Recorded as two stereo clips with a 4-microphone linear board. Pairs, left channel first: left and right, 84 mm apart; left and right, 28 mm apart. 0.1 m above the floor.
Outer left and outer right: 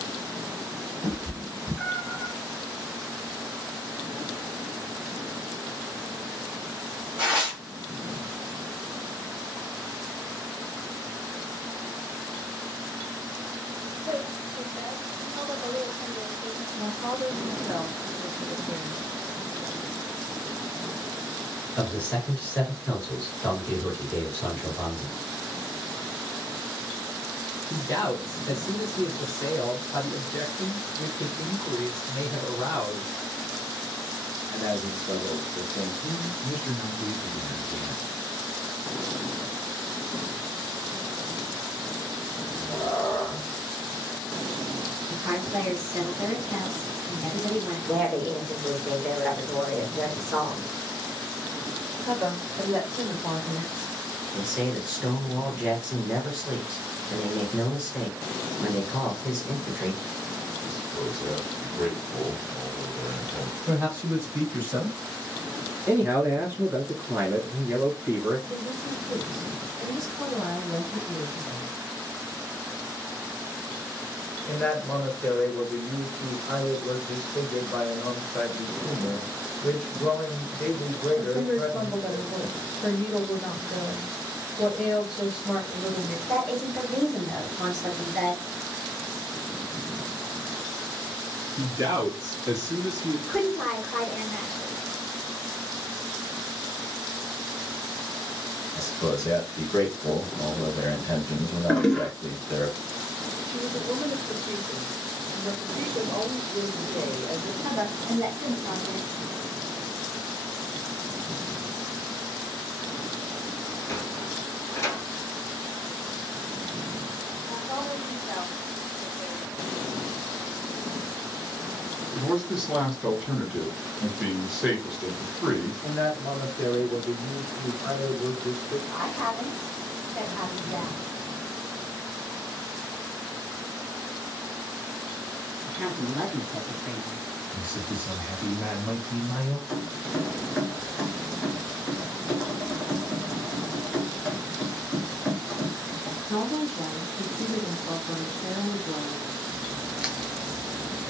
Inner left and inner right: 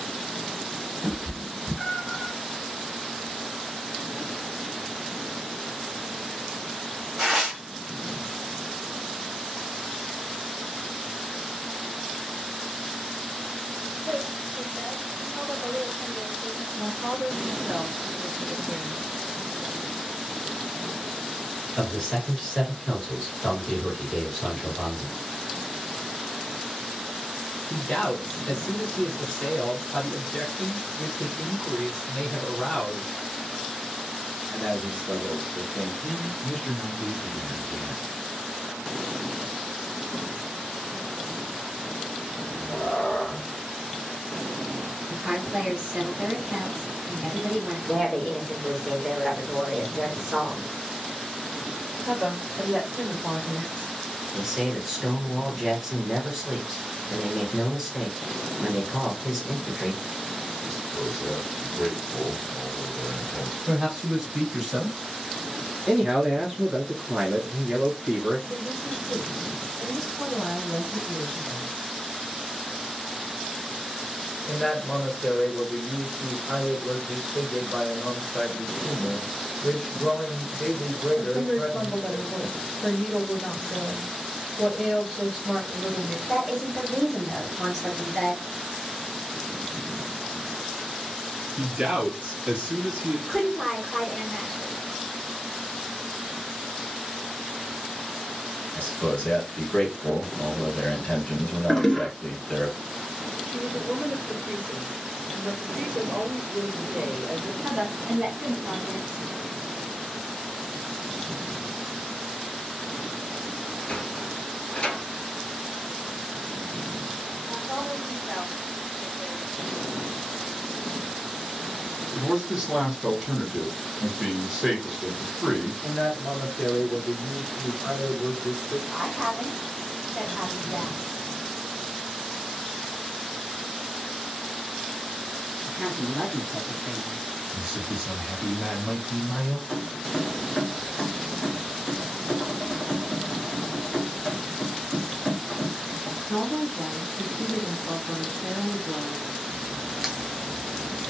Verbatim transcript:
Of the second set of counsels, Don Quixote gave Sancho Panza. He doubts, as soon as he is to sail, how the objections which his inquiries may have aroused. And as he struggles to thank him, Mister Numpty began again. The card players settled their accounts, and everybody went where they innocently sing their repertory of dirty songs. Papa, have you that tin upon here? They say that Stonewall Jackson never sleeps, and they make no mistake when they call his infantry. I suppose they have to be grateful, although their intent. Perhaps you would speak yourself? Anyhow, they asked me about the climate and yellow fever. But listen, please. And Miss Carlyle lent her ear to them. In that monastery were the youth whose eyelid was disfigured by an unsightly tumor, which, growing daily greater, the fingers fumbled at her work. Her needle would not go. What ailed so smart the little bit? That isn't the reason, though. Torn slipped into bed. He doubts as soon as he... Couldn't I? Cried Anne Ashley. I suppose they have to be grateful, although their intentions were not exactly their... She was a woman of caprices, and the caprices always ruled the day as if... Papa, and let him talk it. Was this last alternative as being the safest of the three? In that monastery was a youth whose eyelid was disfigured. I haven't, said Happy Jack. Captain Ludden said the stranger. You said this unhappy man might be my own. Stonewall Jack seated himself on a chair in the grove.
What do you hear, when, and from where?
1.0 s a cat meowing: 65° right (ahead or behind), 1.0 m; by 2.3 s 40° left (ahead or behind), 1.1 m
7.2 s tearing paper: 15° right (ahead or behind), 1.4 m
14.0 s a woman speaking: 35° left (ahead or behind), 2.0 m
16.8 s a woman speaking: 45° right (ahead or behind), 1.6 m
21.8 s a man speaking: 20° left (ahead or behind), 1.7 m
27.7 s a man speaking: 25° left (ahead or behind), 1.3 m
34.5 s a man speaking: 20° left (ahead or behind), 1.3 m
36.0 s a man speaking: 5° left (ahead or behind), 2.0 m
42.4 s a cat meowing: 45° left (ahead or behind), 1.1 m
45.1 s a woman speaking: 30° right (ahead or behind), 2 m
47.9 s a woman speaking: centre (ahead or behind), 1.6 m
52.0 s a woman speaking: 20° right (ahead or behind), 1.8 m
54.3 s a man speaking: 10° right (ahead or behind), 1.3 m
60.6 s a man speaking: centre (ahead or behind), 1.9 m
63.6 s a man speaking: 25° right (ahead or behind), 2 m
65.9 s a man speaking: 25° right (ahead or behind), 1.2 m
68.5 s a woman speaking: 5° left (ahead or behind), 2 m
74.5 s a man speaking: 10° left (ahead or behind), 1.4 m
81.2 s a woman speaking: 10° right (ahead or behind), 1.8 m
86.3 s a woman speaking: 5° left (ahead or behind), 2 m
91.6 s a man speaking: 40° right (ahead or behind), 2.0 m
93.3 s a woman speaking: 5° left (ahead or behind), 1.4 m
98.8 s a man speaking: 45° left (ahead or behind), 1.7 m
101.7 s a toilet flushing: 10° left (ahead or behind), 0.6 m
103.4 s a woman speaking: 30° right (ahead or behind), 1.5 m
107.6 s a woman speaking: 30° right (ahead or behind), 1.7 m
113.7 s a sliding door: 35° left (ahead or behind), 1.0 m
117.5 s a woman speaking: 35° left (ahead or behind), 1.9 m
122.1 s a man speaking: 10° right (ahead or behind), 1.3 m
125.8 s a man speaking: 20° left (ahead or behind), 1.2 m
128.9 s a woman speaking: 5° left (ahead or behind), 1.6 m
135.7 s a woman speaking: 15° right (ahead or behind), 2.0 m
137.5 s a man speaking: 20° right (ahead or behind), 1.8 m
139.7 s keys jangling: 10° left (ahead or behind), 1.0 m
146.3 s a woman speaking: 10° left (ahead or behind), 1.1 m
149.5 s a crack: 10° right (ahead or behind), 0.5 m